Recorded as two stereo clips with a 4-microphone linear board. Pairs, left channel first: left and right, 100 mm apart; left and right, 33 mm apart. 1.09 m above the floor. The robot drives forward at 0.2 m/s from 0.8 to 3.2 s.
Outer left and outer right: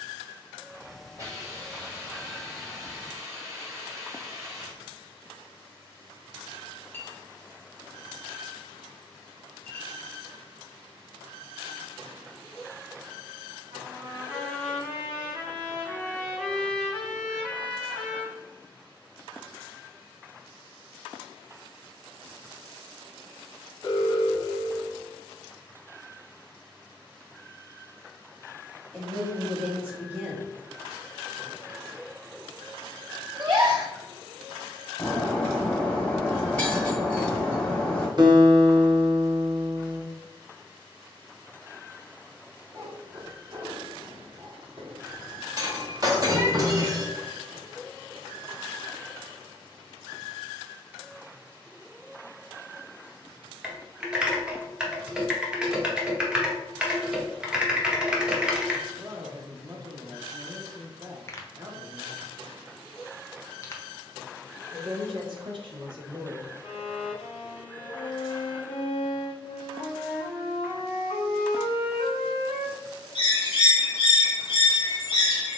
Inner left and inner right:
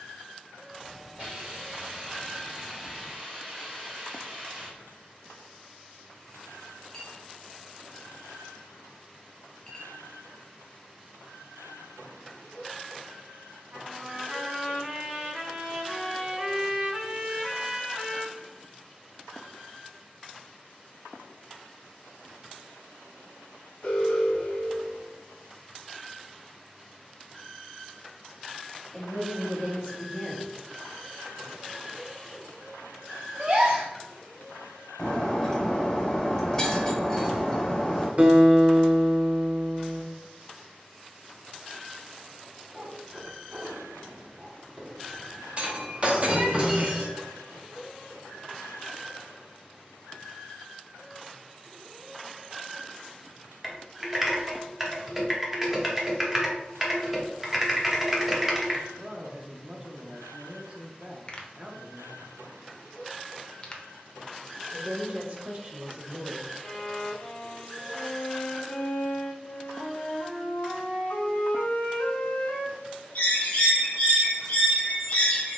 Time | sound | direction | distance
1.2 | a hiss | 35° right (ahead or behind) | 1.9 m
6.9 | a clink | 25° left (ahead or behind) | 0.9 m
13.7 | a trumpet | 70° right (ahead or behind) | 1.4 m
23.8 | an alarm | 40° left (ahead or behind) | 1.9 m
28.9 | a woman speaking | 20° right (ahead or behind) | 2.0 m
33.4 | a gasp | 55° right (ahead or behind) | 1.1 m
35.0 | breaking glass | 15° left (ahead or behind) | 0.9 m
38.2 | a guitar | 50° right (ahead or behind) | 0.7 m
42.7 | a cat meowing | 75° right (ahead or behind) | 1.3 m
45.6 | breaking glass | 40° right (ahead or behind) | 0.7 m
53.6 | typing on a keyboard | 10° right (ahead or behind) | 0.8 m
58.9 | a man speaking | 40° right (ahead or behind) | 0.5 m
61.3 | a pop | 30° left (ahead or behind) | 0.6 m
64.7 | a woman speaking | 55° right (ahead or behind) | 0.9 m
66.6 | a violin | 75° left (ahead or behind) | 0.6 m
69.4 | a flute | 75° left (ahead or behind) | 1.0 m
73.2 | a bird | 50° left (ahead or behind) | 1.2 m